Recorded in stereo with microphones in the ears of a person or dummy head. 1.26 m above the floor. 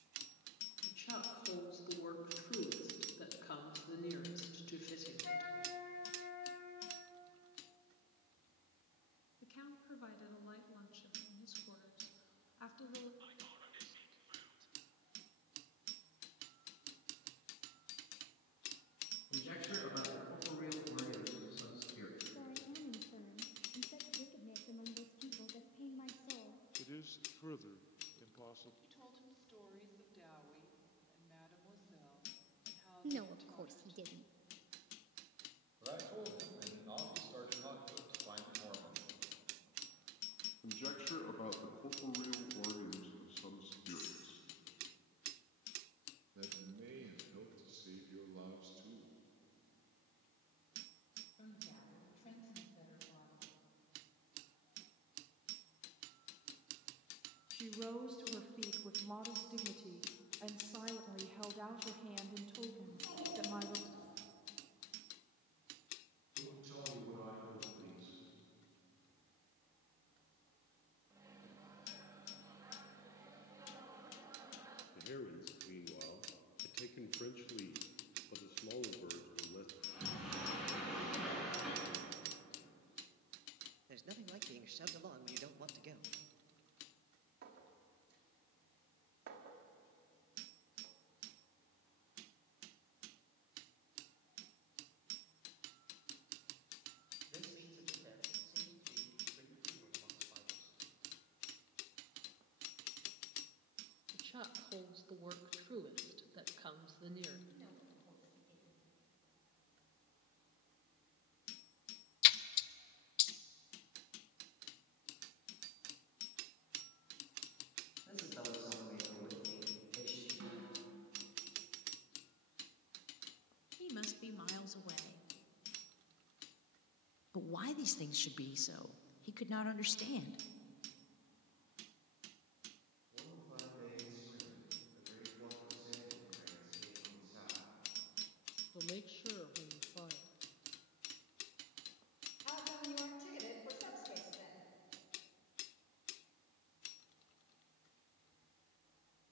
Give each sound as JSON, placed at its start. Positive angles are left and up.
{"t": 0.9, "sound": "a woman speaking", "side_deg": 50, "distance_m": 2.5}
{"t": 5.2, "sound": "a flute", "side_deg": 55, "distance_m": 3.5}
{"t": 9.4, "sound": "a woman speaking", "side_deg": 90, "distance_m": 1.5}
{"t": 13.2, "sound": "whispering", "side_deg": -25, "distance_m": 1.5}
{"t": 19.3, "sound": "a man speaking", "side_deg": 80, "distance_m": 7.0}
{"t": 22.4, "sound": "a woman speaking", "side_deg": 40, "distance_m": 1.1}
{"t": 26.8, "sound": "a man speaking", "side_deg": 15, "distance_m": 0.7}
{"t": 28.8, "sound": "a woman speaking", "side_deg": 0, "distance_m": 3.0}
{"t": 33.0, "sound": "a woman speaking", "side_deg": -35, "distance_m": 0.5}
{"t": 35.8, "sound": "a man speaking", "side_deg": -20, "distance_m": 5.0}
{"t": 40.6, "sound": "a man speaking", "side_deg": 35, "distance_m": 1.5}
{"t": 43.9, "sound": "cutlery clinking", "side_deg": 60, "distance_m": 7.5}
{"t": 46.4, "sound": "a man speaking", "side_deg": -70, "distance_m": 1.9}
{"t": 51.4, "sound": "a woman speaking", "side_deg": 40, "distance_m": 6.0}
{"t": 57.5, "sound": "a woman speaking", "side_deg": -5, "distance_m": 1.5}
{"t": 62.9, "sound": "a child speaking", "side_deg": 90, "distance_m": 8.5}
{"t": 66.3, "sound": "a woman speaking", "side_deg": -85, "distance_m": 9.5}
{"t": 71.1, "sound": "a microwave", "side_deg": -20, "distance_m": 2.0}
{"t": 75.0, "sound": "a man speaking", "side_deg": 45, "distance_m": 1.1}
{"t": 79.8, "sound": "a sliding door", "side_deg": -5, "distance_m": 8.5}
{"t": 83.9, "sound": "a man speaking", "side_deg": -55, "distance_m": 1.2}
{"t": 87.4, "sound": "a clink", "side_deg": -60, "distance_m": 1.8}
{"t": 97.3, "sound": "a man speaking", "side_deg": -15, "distance_m": 4.5}
{"t": 104.1, "sound": "a woman speaking", "side_deg": -25, "distance_m": 1.2}
{"t": 107.5, "sound": "a woman speaking", "side_deg": -10, "distance_m": 6.5}
{"t": 112.2, "sound": "a splash", "side_deg": 60, "distance_m": 0.5}
{"t": 118.1, "sound": "a man speaking", "side_deg": 5, "distance_m": 6.5}
{"t": 120.4, "sound": "a snare drum", "side_deg": -70, "distance_m": 6.0}
{"t": 123.8, "sound": "a woman speaking", "side_deg": 65, "distance_m": 1.1}
{"t": 127.3, "sound": "a man speaking", "side_deg": 70, "distance_m": 0.8}
{"t": 133.1, "sound": "a man speaking", "side_deg": -70, "distance_m": 5.5}
{"t": 138.7, "sound": "a woman speaking", "side_deg": 30, "distance_m": 0.6}
{"t": 142.4, "sound": "a woman speaking", "side_deg": 35, "distance_m": 3.5}